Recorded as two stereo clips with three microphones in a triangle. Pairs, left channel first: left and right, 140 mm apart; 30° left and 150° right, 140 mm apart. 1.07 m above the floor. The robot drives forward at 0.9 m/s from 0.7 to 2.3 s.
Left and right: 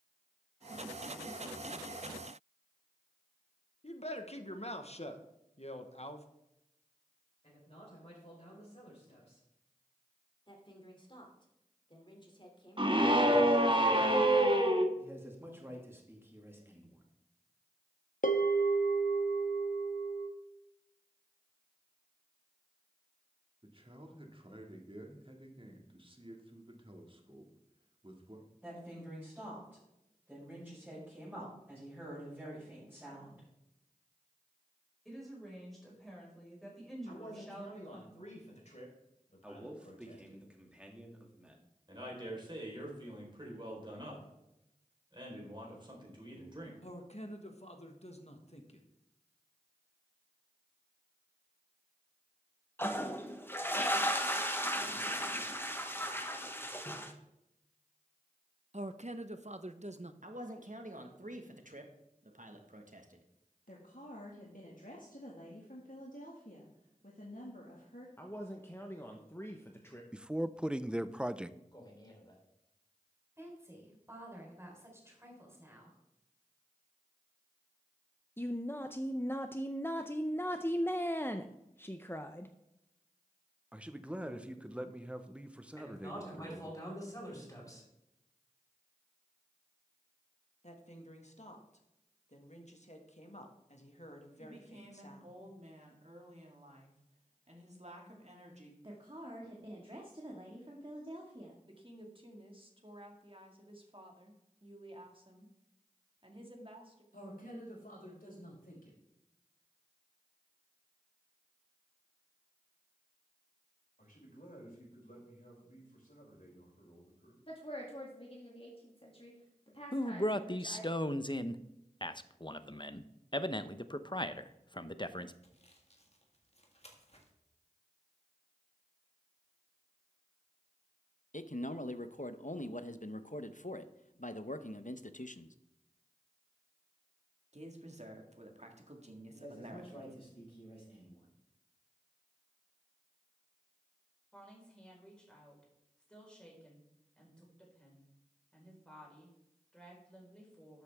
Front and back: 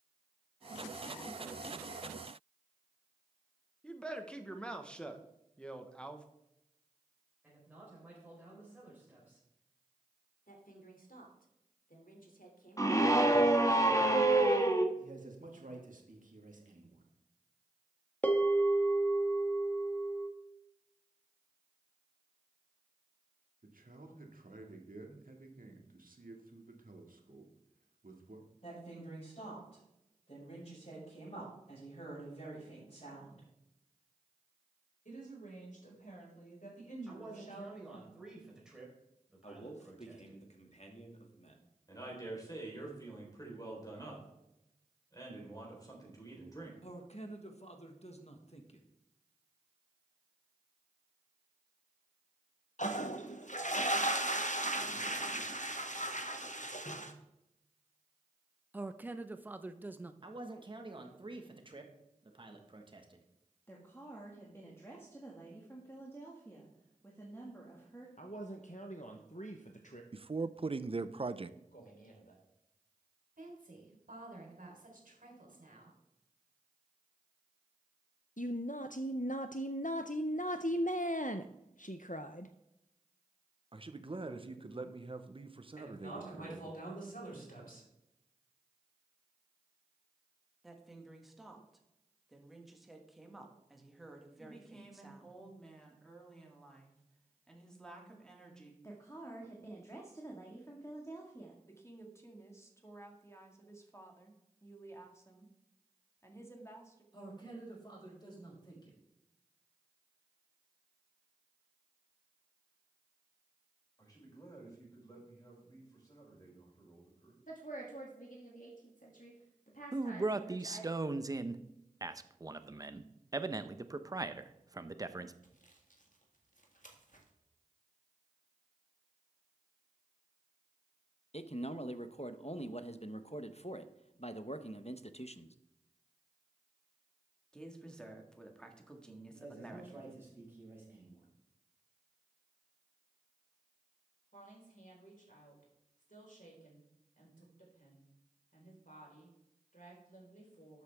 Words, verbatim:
"You'd better keep your mouth shut," yelled Alf. And if not, I might fall down the cellar steps. That fingering stopped. Then Wrench's head came. He has as much right to speak here as anyone. The child had tried again and again to see it through the telescope with what... That fingering stopped. Then Wrench's head came up as he heard a very faint sound. It is arranged, apparently, that the injured I wasn't shall... counting on three for the trip. The a wolf protested. Became the companion of men. And I dare say you're feeling pretty well done up, and in want of something to eat and drink. Our Canada father does not think it. Our Canada father does not... I wasn't counting on three for the trip, the pilot protested. Their card had been addressed to the lady from Philadelphia, with a number of her... I wasn't counting on three for the trip. Before putting their project... going in, but... Fancy bothering about such trifles now. You naughty, naughty, naughty, naughty man, she cried. I should be glad if you could let me have leave for Saturday. If not, I might fall down the cellar steps. That fingering stopped. Then Wrench's head came up as he heard a very faint sound. He became an old man early in life, and his lack of energy... Their card had been addressed to the lady from Philadelphia. The king of Tunis tore out the eyes of his father, Uli Assem, and his ambassador... Our Canada father does not think it. I should be glad if you could let me have leave for Saturday, Doctor Oldacre. Such were, towards the beginning of the eighteenth century, the pastime... Who brought these stones in? Asked one of the men, evidently the proprietor, from the deference. It can normally record only what has been recorded for it by the working of institutions. It is reserved for the practical genius of America. As much right to speak here as anyone. Farling's hand reached out, still shaken, and took the pen, and his body dragged limply forward.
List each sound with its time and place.
3.8 s a man speaking: 110° left, 1.1 m
7.4 s a man speaking: 130° left, 4 m
10.5 s a woman speaking: 35° left, 2.5 m
12.8 s a scream: 40° right, 1.5 m
14.9 s a man speaking: 165° right, 2.5 m
18.2 s a bell: 105° left, 1.2 m
23.6 s a man speaking: 140° right, 2.0 m
28.6 s a woman speaking: 10° right, 6.5 m
35.0 s a woman speaking: straight ahead, 5 m
37.1 s a man speaking: 125° left, 4 m
39.4 s a man speaking: 10° right, 2 m
41.9 s a man speaking: 35° right, 4 m
46.8 s a man speaking: 60° left, 1.5 m
52.8 s a toilet flushing: 20° left, 1.0 m
58.7 s a man speaking: 75° right, 0.8 m
60.2 s a man speaking: 100° right, 1.4 m
63.7 s a woman speaking: 100° left, 1.8 m
68.2 s a man speaking: 20° left, 1.0 m
70.1 s a man speaking: 170° right, 0.5 m
71.7 s a man speaking: 30° left, 3.5 m
73.4 s a woman speaking: 160° right, 3.5 m
78.4 s a woman speaking: 20° left, 0.5 m
83.7 s a man speaking: 170° right, 0.9 m
85.8 s a man speaking: 25° left, 5 m
90.6 s a woman speaking: 120° left, 1.8 m
94.4 s a woman speaking: 55° right, 2.5 m
98.8 s a woman speaking: 40° right, 1.8 m
101.7 s a woman speaking: 40° right, 1.9 m
107.1 s a man speaking: 90° left, 5.5 m
114.0 s a man speaking: 90° left, 5.5 m
117.5 s a woman speaking: 45° left, 2 m
119.9 s a man speaking: 145° left, 0.7 m
125.4 s sawing: 50° left, 1.8 m
131.3 s a man speaking: 70° left, 0.7 m
137.5 s a man speaking: 55° right, 1.7 m
139.3 s a man speaking: 135° left, 5 m
144.3 s a woman speaking: 5° left, 4.5 m